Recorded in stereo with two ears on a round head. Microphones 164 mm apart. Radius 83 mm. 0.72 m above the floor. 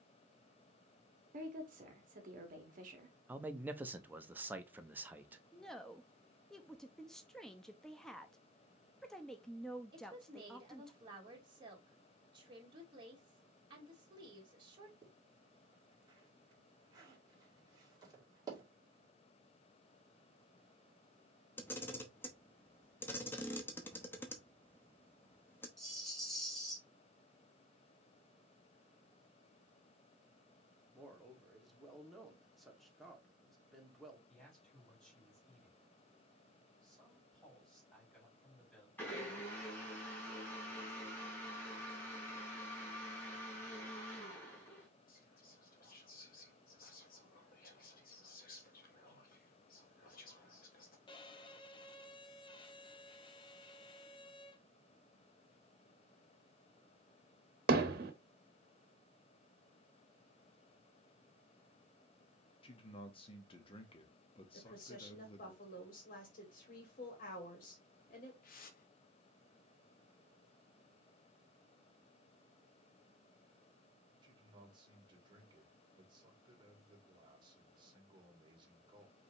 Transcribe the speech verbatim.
"Very good, sir," said the urbane fisher. "How magnificent was the sight from this height!" "No, it would have been strange if they had. But I make no doubt they often... It was made of a flowered silk, trimmed with lace, and the sleeves short..." Moreover, it is well known that such goblins have been dwelt... He asked her what she was eating. Some pulse that got up from the belly. She did not seem to drink it, but the procession of buffaloes lasted three full hours, and it... She did not seem to drink it, but sucked it out of the glass in a single amazing gulp.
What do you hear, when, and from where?
1.3 s a woman speaking: 45° right (ahead or behind), 1.3 m
3.3 s a man speaking: 10° right (ahead or behind), 0.6 m
5.5 s a woman speaking: centre (ahead or behind), 0.5 m
9.9 s a woman speaking: 25° right (ahead or behind), 2.5 m
15.0 s a zipper: 20° right (ahead or behind), 2 m
21.6 s a camera shutter: 10° left (ahead or behind), 0.8 m
25.8 s a rattle: centre (ahead or behind), 1.6 m
30.9 s a man speaking: centre (ahead or behind), 1.5 m
34.3 s a man speaking: centre (ahead or behind), 3 m
39.0 s a blender: 10° left (ahead or behind), 2.5 m
45.1 s whispering: 55° left (ahead or behind), 1.8 m
51.1 s a violin: 25° left (ahead or behind), 0.6 m
57.7 s hammering: 55° right (ahead or behind), 0.9 m
62.6 s a man speaking: 30° left (ahead or behind), 0.8 m
64.5 s a woman speaking: 50° left (ahead or behind), 1.8 m
68.4 s a whoosh: 50° left (ahead or behind), 1.0 m
74.2 s a man speaking: 25° right (ahead or behind), 2 m